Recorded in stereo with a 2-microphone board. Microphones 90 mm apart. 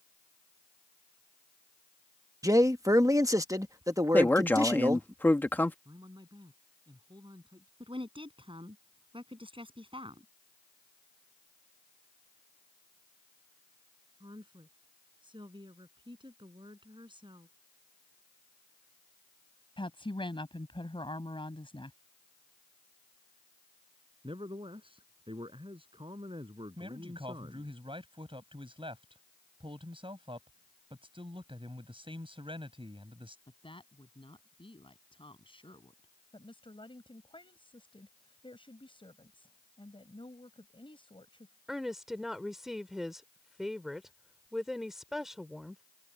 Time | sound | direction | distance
2.4 | a man speaking | 40° right (ahead or behind) | ?
4.1 | a man speaking | 20° left (ahead or behind) | ?
5.8 | a man speaking | 55° right (ahead or behind) | ?
7.8 | a woman speaking | 80° right | ?
14.2 | a woman speaking | 65° right (ahead or behind) | ?
19.8 | a woman speaking | 75° left (ahead or behind) | ?
24.2 | a man speaking | 85° right | ?
26.8 | a man speaking | 80° right | ?
33.5 | a woman speaking | 80° left | ?
36.3 | a woman speaking | 75° left (ahead or behind) | ?
41.7 | a woman speaking | 5° right (ahead or behind) | ?